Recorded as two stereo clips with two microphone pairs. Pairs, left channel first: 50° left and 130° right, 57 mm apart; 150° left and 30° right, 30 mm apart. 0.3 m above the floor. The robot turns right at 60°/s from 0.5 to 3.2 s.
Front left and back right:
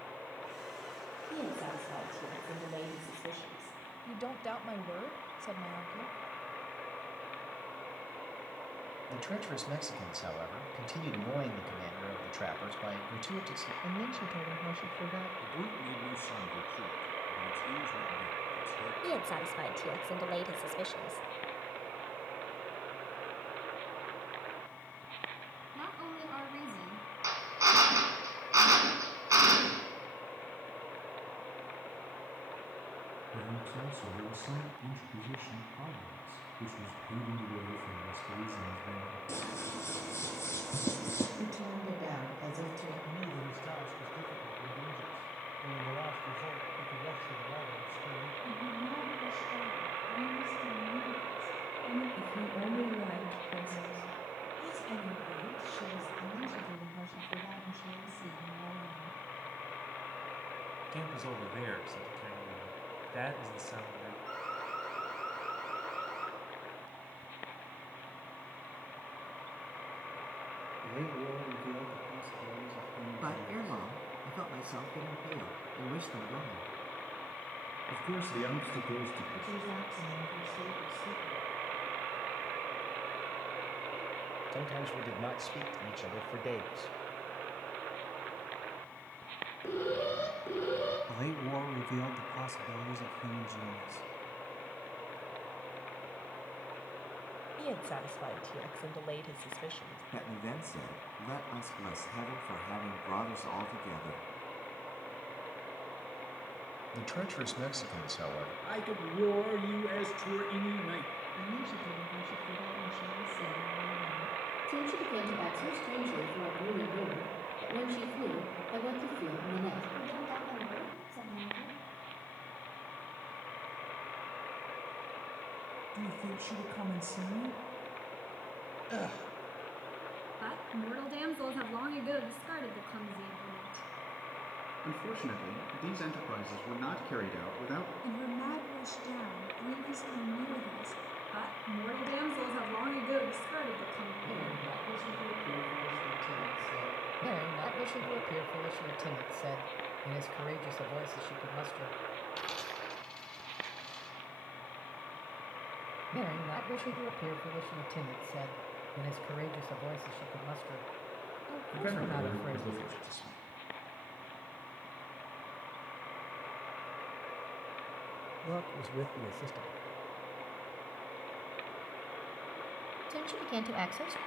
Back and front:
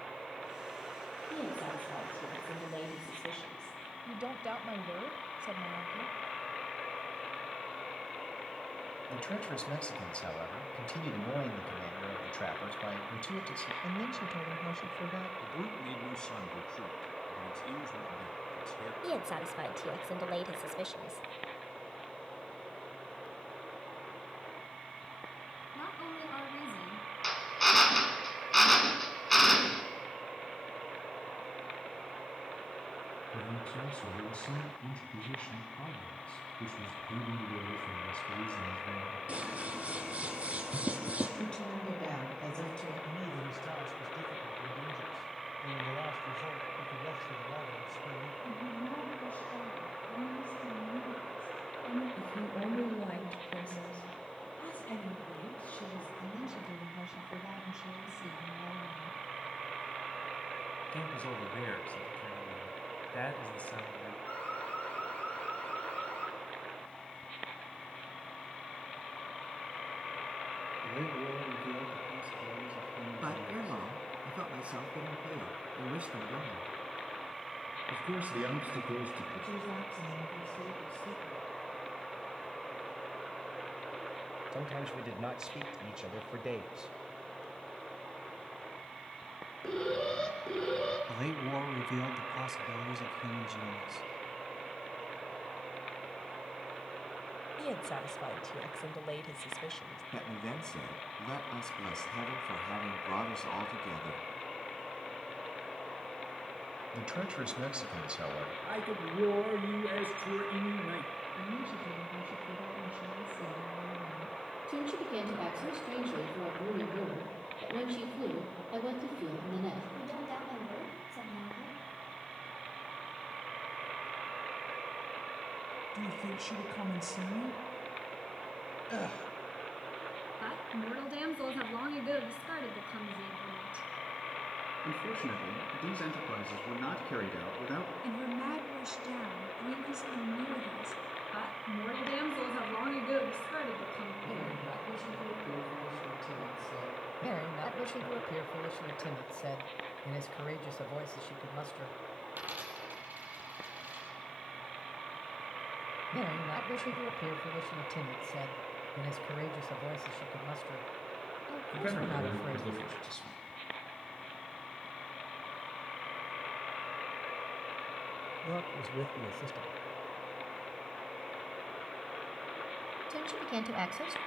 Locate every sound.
1.3 s a woman speaking: 100° left, 9.5 m; by 3.8 s 150° right, 9.5 m
4.1 s a woman speaking: 25° right, 1.3 m
9.1 s a man speaking: 160° left, 1.8 m
13.8 s a woman speaking: 160° right, 1.0 m
15.4 s a man speaking: 90° left, 2.5 m
19.0 s a woman speaking: 15° right, 0.9 m
25.8 s a woman speaking: 165° left, 2.5 m
27.2 s a drill: 120° right, 3 m
33.3 s a man speaking: 170° right, 2.5 m
39.3 s scissors: 10° left, 2.5 m
41.4 s a woman speaking: 150° right, 7.5 m
43.0 s a man speaking: 70° left, 2 m
48.4 s a woman speaking: 135° left, 9.5 m
52.2 s a woman speaking: 110° left, 6 m
54.6 s a woman speaking: 140° left, 8 m
56.2 s a woman speaking: 95° right, 7.5 m
60.9 s a man speaking: 155° left, 2 m
64.3 s an alarm: 125° left, 6 m
70.8 s a man speaking: 70° right, 5 m
73.2 s a man speaking: 65° right, 2.5 m
77.9 s a man speaking: straight ahead, 5 m
79.3 s a woman speaking: 135° left, 6 m
84.5 s a man speaking: 35° right, 1.1 m
89.6 s an alarm: 90° left, 5 m
91.1 s a man speaking: 45° left, 1.6 m
97.6 s a woman speaking: 95° left, 1.0 m
100.1 s a man speaking: 85° left, 2 m
106.9 s a man speaking: 35° right, 1.8 m
108.6 s a man speaking: 30° right, 4 m
111.3 s a woman speaking: 55° right, 3.5 m
114.7 s a woman speaking: 80° right, 8.5 m
120.0 s a woman speaking: 115° right, 9 m
125.9 s a woman speaking: 105° right, 1.7 m
128.9 s a gasp: 115° left, 1.9 m
130.4 s a woman speaking: 70° right, 3 m
134.8 s a man speaking: 115° left, 3.5 m
138.0 s a woman speaking: 40° left, 2.5 m
141.3 s a woman speaking: 165° right, 3.5 m
144.2 s a man speaking: 135° right, 10 m
147.2 s a man speaking: 170° left, 1.2 m
152.3 s a dropped coin: 25° right, 3.5 m
156.1 s a man speaking: 100° left, 1.1 m
161.7 s a man speaking: 90° left, 5 m
168.4 s a man speaking: 160° left, 0.9 m
173.1 s a woman speaking: 70° right, 1.3 m